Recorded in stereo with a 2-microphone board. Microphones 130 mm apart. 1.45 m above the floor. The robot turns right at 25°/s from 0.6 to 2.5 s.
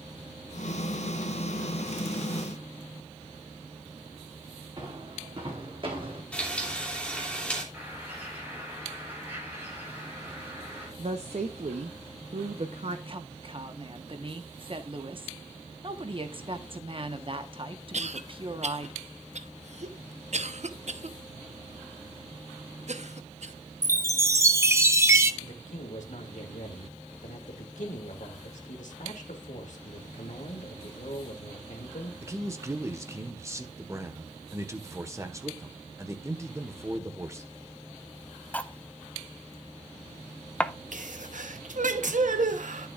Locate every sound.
4.8 s footsteps: 35° right (ahead or behind), 4.5 m; by 6.2 s 45° right (ahead or behind), 3.5 m
6.3 s frying: 10° left (ahead or behind), 3 m
7.7 s a bird: 15° right (ahead or behind), 5.5 m
11.0 s a woman speaking: 55° right (ahead or behind), 0.7 m
13.1 s a woman speaking: 40° right (ahead or behind), 1.2 m
17.9 s a cough: 60° right (ahead or behind), 0.9 m
23.8 s a chime: 20° right (ahead or behind), 0.9 m
25.4 s a man speaking: 70° left (ahead or behind), 2.5 m
32.2 s a man speaking: 20° right (ahead or behind), 1.4 m
38.5 s cutlery clinking: 10° left (ahead or behind), 0.5 m
40.9 s a sneeze: 75° right (ahead or behind), 1.0 m